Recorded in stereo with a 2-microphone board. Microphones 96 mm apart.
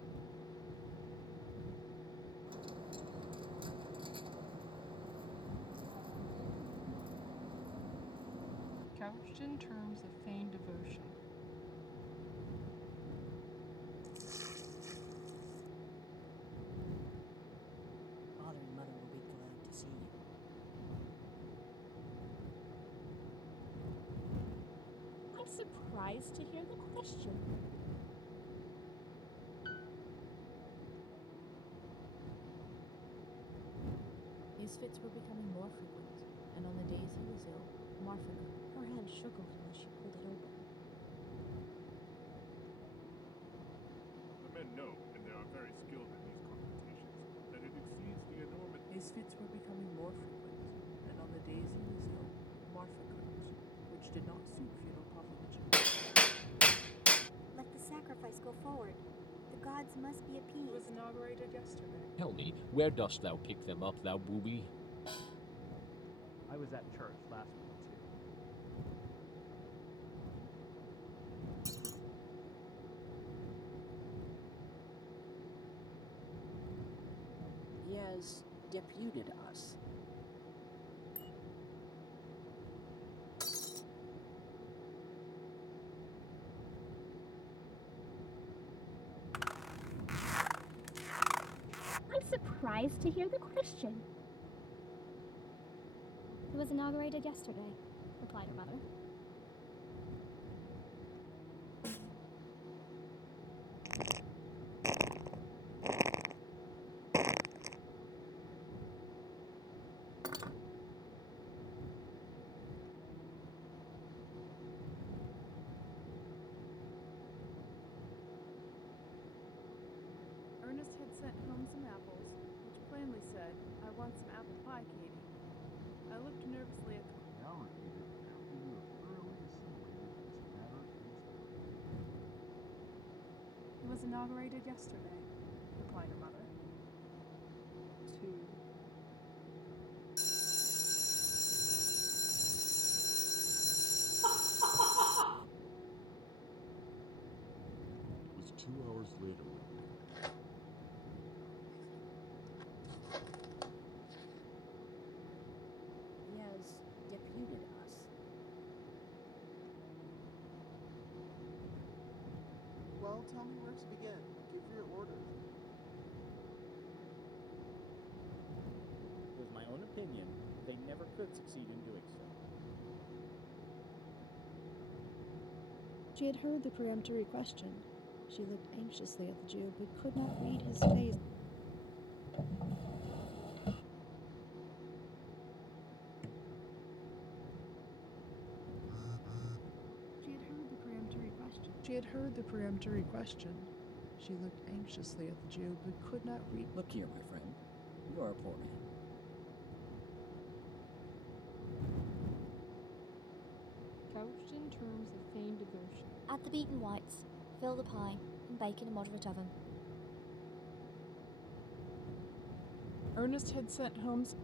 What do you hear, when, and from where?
2.5 s a dropped coin: 65° right (ahead or behind)
9.0 s a woman speaking: 5° left (ahead or behind)
14.0 s a splash: 35° right (ahead or behind)
18.4 s a man speaking: 70° right (ahead or behind)
25.3 s a woman speaking: 65° left (ahead or behind)
29.6 s a piano: 50° left (ahead or behind)
34.6 s a woman speaking: 45° left (ahead or behind)
38.7 s a woman speaking: 55° left (ahead or behind)
44.4 s a man speaking: 25° left (ahead or behind)
48.9 s a woman speaking: 30° left (ahead or behind)
55.7 s hammering: 15° left (ahead or behind)
57.5 s a woman speaking: 25° right (ahead or behind)
60.7 s a woman speaking: centre (ahead or behind)
62.2 s a man speaking: 70° left (ahead or behind)
65.1 s a snare drum: 70° left (ahead or behind)
66.5 s a man speaking: 35° left (ahead or behind)
71.7 s a clunk: 35° right (ahead or behind)
77.8 s a man speaking: 50° left (ahead or behind)
81.2 s a bicycle bell: 15° left (ahead or behind)
83.4 s breaking glass: 45° left (ahead or behind)
89.3 s a zipper: centre (ahead or behind)
92.1 s a woman speaking: 15° right (ahead or behind)
96.5 s a woman speaking: 60° left (ahead or behind)
101.8 s a snare drum: 25° left (ahead or behind)
103.8 s a crack: 30° right (ahead or behind)
110.2 s cutlery clinking: 45° right (ahead or behind)
120.6 s a woman speaking: 20° left (ahead or behind)
127.3 s a man speaking: 40° right (ahead or behind)
133.8 s a woman speaking: 35° right (ahead or behind)
138.1 s a woman speaking: 10° right (ahead or behind)
140.2 s a bell: 40° left (ahead or behind)
144.2 s laughter: 75° right (ahead or behind)
148.2 s a man speaking: 75° right (ahead or behind)
149.8 s tearing paper: 45° left (ahead or behind)
156.2 s a man speaking: 40° left (ahead or behind)
163.0 s a woman speaking: 50° right (ahead or behind)
169.4 s a man speaking: 50° right (ahead or behind)
176.2 s a woman speaking: 85° left
180.2 s a sliding door: 80° left
186.2 s a thud: 25° right (ahead or behind)
188.9 s a phone buzzing: 40° right (ahead or behind)
190.2 s a woman speaking: 15° right (ahead or behind)
191.8 s a woman speaking: 5° left (ahead or behind)
196.8 s a man speaking: 80° right
204.1 s a woman speaking: 75° left (ahead or behind)
206.3 s a woman speaking: 55° right (ahead or behind)
213.2 s a woman speaking: 70° left (ahead or behind)